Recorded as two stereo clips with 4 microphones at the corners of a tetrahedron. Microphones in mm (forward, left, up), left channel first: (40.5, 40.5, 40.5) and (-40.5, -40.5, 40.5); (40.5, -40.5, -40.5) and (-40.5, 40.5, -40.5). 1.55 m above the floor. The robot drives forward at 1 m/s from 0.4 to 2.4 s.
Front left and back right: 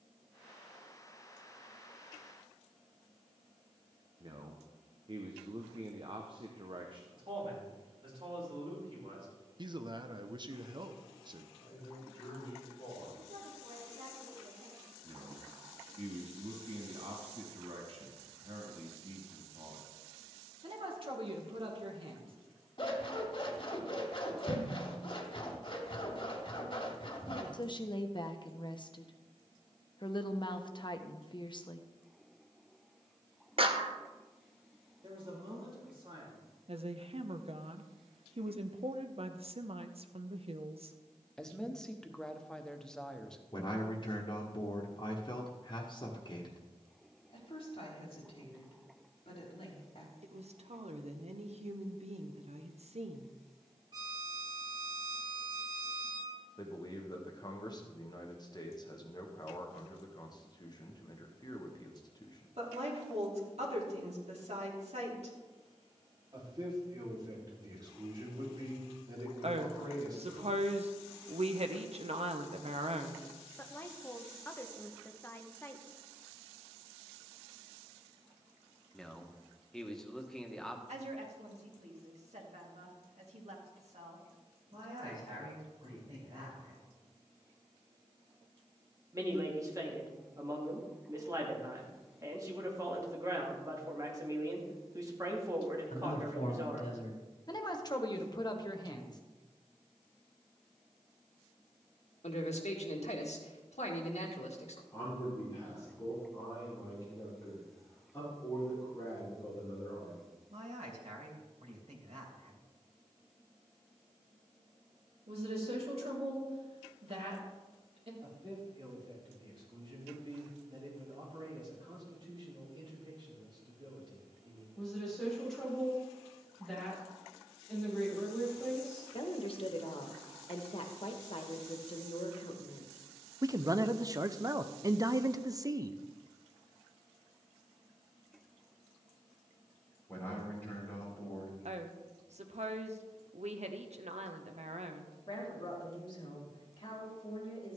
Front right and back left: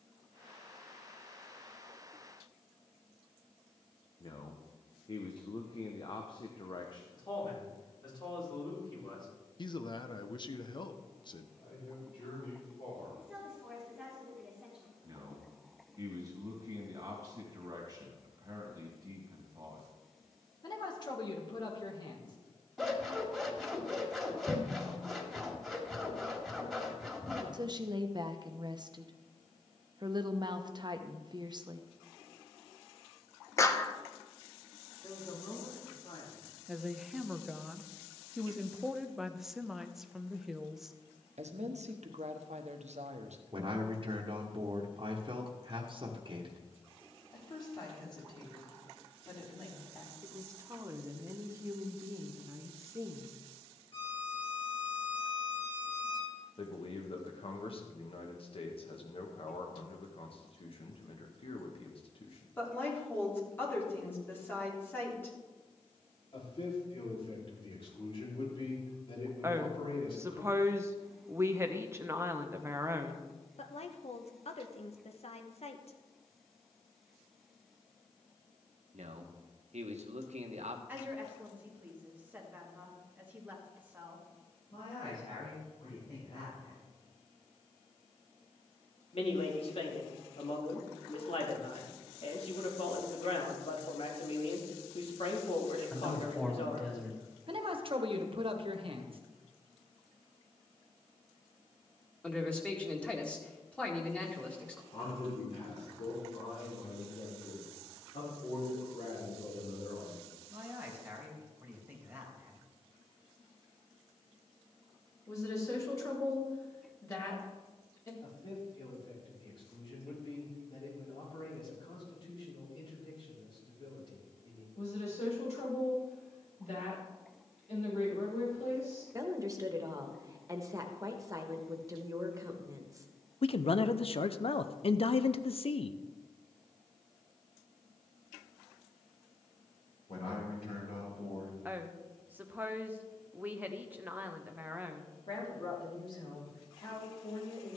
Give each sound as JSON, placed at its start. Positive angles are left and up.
{"t": 4.2, "sound": "a man speaking", "azimuth_deg": -90, "distance_m": 0.9}
{"t": 7.1, "sound": "a man speaking", "azimuth_deg": -95, "distance_m": 5.5}
{"t": 9.6, "sound": "a man speaking", "azimuth_deg": -90, "distance_m": 0.7}
{"t": 11.6, "sound": "a man speaking", "azimuth_deg": -15, "distance_m": 5.0}
{"t": 13.2, "sound": "a woman speaking", "azimuth_deg": -130, "distance_m": 3.0}
{"t": 15.0, "sound": "a man speaking", "azimuth_deg": -165, "distance_m": 2.5}
{"t": 20.6, "sound": "a man speaking", "azimuth_deg": -95, "distance_m": 2.0}
{"t": 22.8, "sound": "scissors", "azimuth_deg": 45, "distance_m": 1.8}
{"t": 27.5, "sound": "a woman speaking", "azimuth_deg": 90, "distance_m": 0.8}
{"t": 33.6, "sound": "a clap", "azimuth_deg": -105, "distance_m": 0.9}
{"t": 35.0, "sound": "a man speaking", "azimuth_deg": -90, "distance_m": 3.0}
{"t": 36.7, "sound": "a woman speaking", "azimuth_deg": -140, "distance_m": 0.8}
{"t": 41.4, "sound": "a woman speaking", "azimuth_deg": 130, "distance_m": 1.1}
{"t": 43.5, "sound": "a man speaking", "azimuth_deg": 95, "distance_m": 1.1}
{"t": 47.3, "sound": "a woman speaking", "azimuth_deg": 5, "distance_m": 4.0}
{"t": 50.2, "sound": "a woman speaking", "azimuth_deg": -160, "distance_m": 1.1}
{"t": 53.9, "sound": "a violin", "azimuth_deg": -85, "distance_m": 3.0}
{"t": 56.6, "sound": "a man speaking", "azimuth_deg": -10, "distance_m": 1.4}
{"t": 62.6, "sound": "a woman speaking", "azimuth_deg": -115, "distance_m": 3.0}
{"t": 66.3, "sound": "a man speaking", "azimuth_deg": -85, "distance_m": 3.5}
{"t": 69.4, "sound": "a woman speaking", "azimuth_deg": -160, "distance_m": 1.0}
{"t": 73.6, "sound": "a woman speaking", "azimuth_deg": -25, "distance_m": 1.1}
{"t": 78.9, "sound": "a man speaking", "azimuth_deg": 130, "distance_m": 1.2}
{"t": 80.9, "sound": "a woman speaking", "azimuth_deg": -150, "distance_m": 2.5}
{"t": 84.7, "sound": "a man speaking", "azimuth_deg": -85, "distance_m": 6.0}
{"t": 89.1, "sound": "a man speaking", "azimuth_deg": -75, "distance_m": 2.0}
{"t": 95.9, "sound": "a man speaking", "azimuth_deg": 30, "distance_m": 2.0}
{"t": 97.5, "sound": "a man speaking", "azimuth_deg": 95, "distance_m": 1.2}
{"t": 102.2, "sound": "a man speaking", "azimuth_deg": 35, "distance_m": 1.7}
{"t": 104.9, "sound": "a man speaking", "azimuth_deg": -20, "distance_m": 5.5}
{"t": 110.5, "sound": "a man speaking", "azimuth_deg": -150, "distance_m": 2.5}
{"t": 115.3, "sound": "a woman speaking", "azimuth_deg": -105, "distance_m": 4.0}
{"t": 118.2, "sound": "a man speaking", "azimuth_deg": -90, "distance_m": 5.0}
{"t": 124.8, "sound": "a woman speaking", "azimuth_deg": -40, "distance_m": 5.5}
{"t": 129.1, "sound": "a woman speaking", "azimuth_deg": 75, "distance_m": 1.3}
{"t": 133.4, "sound": "a man speaking", "azimuth_deg": -75, "distance_m": 0.5}
{"t": 140.1, "sound": "a man speaking", "azimuth_deg": -25, "distance_m": 5.5}
{"t": 141.7, "sound": "a woman speaking", "azimuth_deg": -150, "distance_m": 1.0}
{"t": 145.3, "sound": "a woman speaking", "azimuth_deg": 0, "distance_m": 4.0}